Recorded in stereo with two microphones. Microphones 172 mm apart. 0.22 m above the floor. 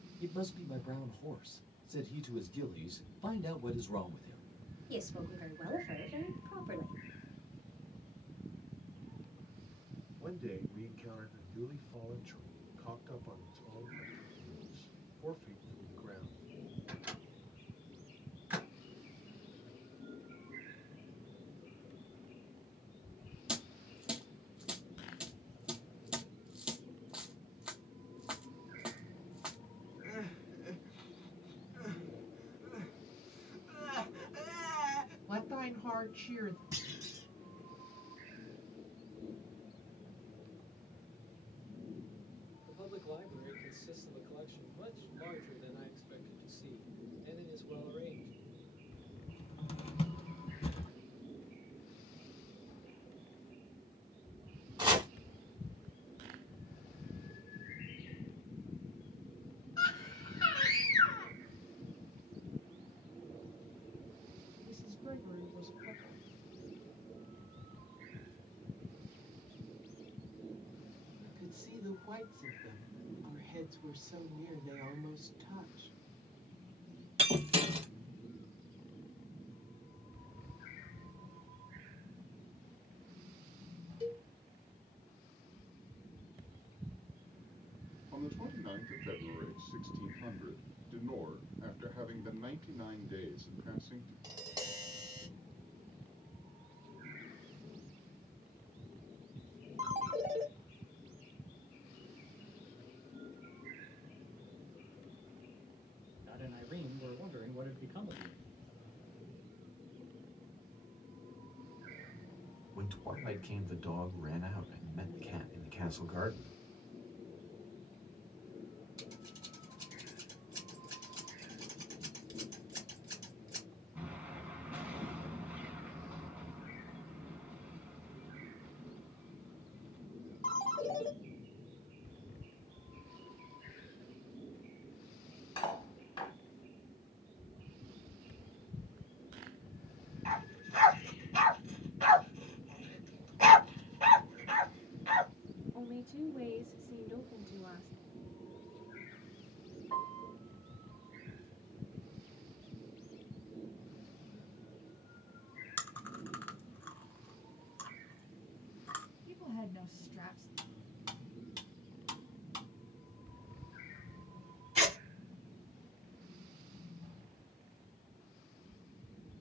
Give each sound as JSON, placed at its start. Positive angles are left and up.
{"t": 0.2, "sound": "a man speaking", "side_deg": 25, "distance_m": 1.1}
{"t": 4.9, "sound": "a woman speaking", "side_deg": -20, "distance_m": 1.3}
{"t": 10.2, "sound": "a man speaking", "side_deg": -5, "distance_m": 1.1}
{"t": 16.9, "sound": "a microwave", "side_deg": -10, "distance_m": 1.1}
{"t": 23.5, "sound": "a dropped coin", "side_deg": -5, "distance_m": 0.7}
{"t": 30.0, "sound": "crying", "side_deg": -5, "distance_m": 0.9}
{"t": 35.3, "sound": "a woman speaking", "side_deg": 10, "distance_m": 1.3}
{"t": 36.7, "sound": "a clunk", "side_deg": -20, "distance_m": 1.8}
{"t": 42.7, "sound": "a man speaking", "side_deg": 25, "distance_m": 1.4}
{"t": 49.3, "sound": "a cupboard door", "side_deg": 35, "distance_m": 0.5}
{"t": 54.8, "sound": "chopping", "side_deg": -25, "distance_m": 0.8}
{"t": 59.8, "sound": "a scream", "side_deg": 20, "distance_m": 1.7}
{"t": 64.6, "sound": "a woman speaking", "side_deg": -30, "distance_m": 1.0}
{"t": 71.2, "sound": "a woman speaking", "side_deg": -25, "distance_m": 1.7}
{"t": 77.2, "sound": "breaking glass", "side_deg": -35, "distance_m": 0.6}
{"t": 84.0, "sound": "a cowbell", "side_deg": -30, "distance_m": 1.8}
{"t": 88.1, "sound": "a man speaking", "side_deg": -30, "distance_m": 1.9}
{"t": 94.2, "sound": "tapping", "side_deg": -20, "distance_m": 0.9}
{"t": 99.8, "sound": "a ringtone", "side_deg": -45, "distance_m": 0.7}
{"t": 106.3, "sound": "a man speaking", "side_deg": -20, "distance_m": 1.0}
{"t": 112.8, "sound": "a man speaking", "side_deg": 5, "distance_m": 1.6}
{"t": 119.0, "sound": "scissors", "side_deg": -25, "distance_m": 1.3}
{"t": 124.0, "sound": "an explosion", "side_deg": -10, "distance_m": 0.6}
{"t": 130.4, "sound": "a ringtone", "side_deg": 45, "distance_m": 1.1}
{"t": 135.6, "sound": "cutlery clinking", "side_deg": 25, "distance_m": 1.0}
{"t": 140.2, "sound": "a dog barking", "side_deg": -45, "distance_m": 1.3}
{"t": 145.7, "sound": "a woman speaking", "side_deg": -15, "distance_m": 1.1}
{"t": 149.9, "sound": "a piano", "side_deg": 25, "distance_m": 1.8}
{"t": 155.8, "sound": "chewing", "side_deg": 15, "distance_m": 0.6}
{"t": 159.3, "sound": "a woman speaking", "side_deg": 25, "distance_m": 1.8}
{"t": 160.6, "sound": "cutlery clinking", "side_deg": -25, "distance_m": 1.1}
{"t": 164.8, "sound": "tearing paper", "side_deg": -40, "distance_m": 1.1}